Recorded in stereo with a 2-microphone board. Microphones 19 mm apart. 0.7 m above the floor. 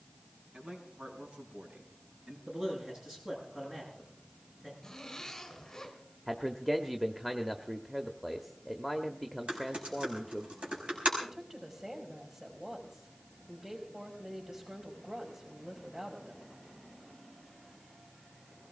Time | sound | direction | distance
0.5 | a man speaking | 85° right | 5.5 m
2.5 | a man speaking | 20° right (ahead or behind) | 9 m
4.8 | a zipper | 30° left (ahead or behind) | 3.5 m
6.3 | a man speaking | 10° right (ahead or behind) | 1.1 m
9.5 | typing on a keyboard | 80° right | 5.5 m
11.2 | a woman speaking | 35° right (ahead or behind) | 4 m